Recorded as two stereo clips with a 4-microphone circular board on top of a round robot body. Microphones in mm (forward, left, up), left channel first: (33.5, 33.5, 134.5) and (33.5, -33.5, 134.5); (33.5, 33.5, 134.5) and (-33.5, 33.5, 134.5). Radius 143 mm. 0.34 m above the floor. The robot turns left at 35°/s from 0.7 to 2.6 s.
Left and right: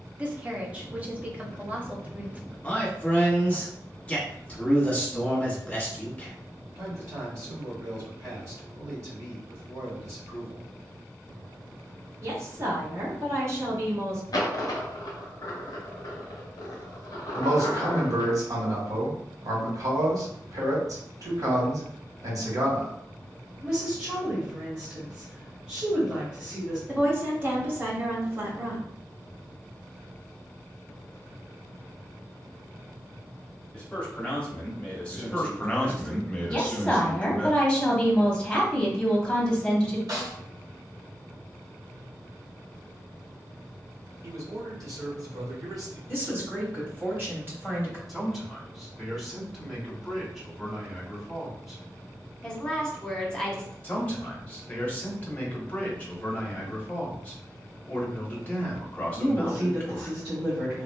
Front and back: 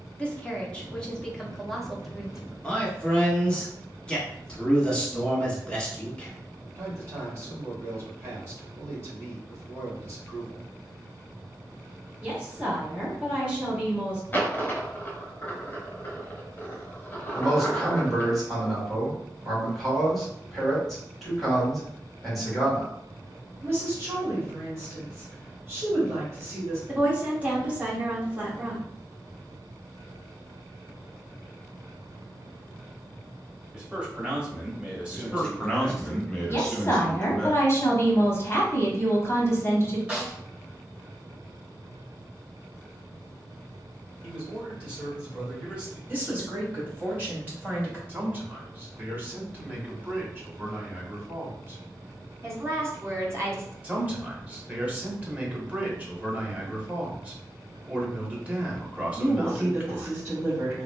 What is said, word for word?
This carriage, which has become colossal through its... My friends, get through the storm as best you can. Time to time, similar bills are passed, only to meet with royal disapproval. Yes, sire, but I shall be most... The most common birds on the Napo are macaws, parrots, toucans, and cigana. Missus Charlie, for instance, she would like to see this. The boy sat down beside her on the flat rock. His first pronouncement made as soon His first as pronouncement made yes, as soon sire, as Yes, sire, but I shall be most happy if you will condescend to... He was ordered to serve his brother Eurystheus. This was great good fortune to find a... Sometimes they are sent to make a bridge over Niagara Falls. His last words, I just... Sometimes they are sent to make a bridge over Niagara Falls, or to build a dam across the mountain. You will see that this is delivered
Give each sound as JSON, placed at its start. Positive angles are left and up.
{"t": 0.2, "sound": "a woman speaking", "azimuth_deg": -50, "distance_m": 0.9}
{"t": 2.6, "sound": "a man speaking", "azimuth_deg": 55, "distance_m": 1.3}
{"t": 6.6, "sound": "a man speaking", "azimuth_deg": -130, "distance_m": 2.0}
{"t": 12.2, "sound": "a woman speaking", "azimuth_deg": -115, "distance_m": 1.4}
{"t": 14.3, "sound": "a dropped coin", "azimuth_deg": 60, "distance_m": 0.5}
{"t": 17.3, "sound": "a man speaking", "azimuth_deg": -85, "distance_m": 1.6}
{"t": 23.6, "sound": "a woman speaking", "azimuth_deg": -160, "distance_m": 1.4}
{"t": 26.9, "sound": "a woman speaking", "azimuth_deg": -125, "distance_m": 1.4}
{"t": 33.7, "sound": "a man speaking", "azimuth_deg": 130, "distance_m": 1.5}
{"t": 35.1, "sound": "a man speaking", "azimuth_deg": 55, "distance_m": 1.1}
{"t": 36.5, "sound": "a woman speaking", "azimuth_deg": 15, "distance_m": 1.1}
{"t": 40.1, "sound": "a snare drum", "azimuth_deg": -115, "distance_m": 1.4}
{"t": 44.2, "sound": "a man speaking", "azimuth_deg": -110, "distance_m": 1.9}
{"t": 46.1, "sound": "a woman speaking", "azimuth_deg": -130, "distance_m": 1.7}
{"t": 48.1, "sound": "a man speaking", "azimuth_deg": -175, "distance_m": 1.2}
{"t": 52.4, "sound": "a woman speaking", "azimuth_deg": 160, "distance_m": 1.2}
{"t": 53.8, "sound": "a man speaking", "azimuth_deg": 130, "distance_m": 1.2}
{"t": 59.2, "sound": "a woman speaking", "azimuth_deg": -135, "distance_m": 1.7}